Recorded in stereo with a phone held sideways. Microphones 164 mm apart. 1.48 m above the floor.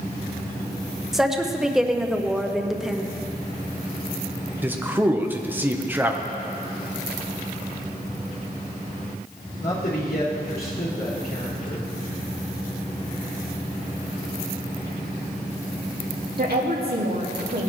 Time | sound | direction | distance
1.1 | a woman speaking | centre (ahead or behind) | 1.0 m
4.6 | a man speaking | 10° right (ahead or behind) | 1.0 m
9.6 | a man speaking | 70° left (ahead or behind) | 3.5 m
16.4 | a woman speaking | 65° right (ahead or behind) | 2 m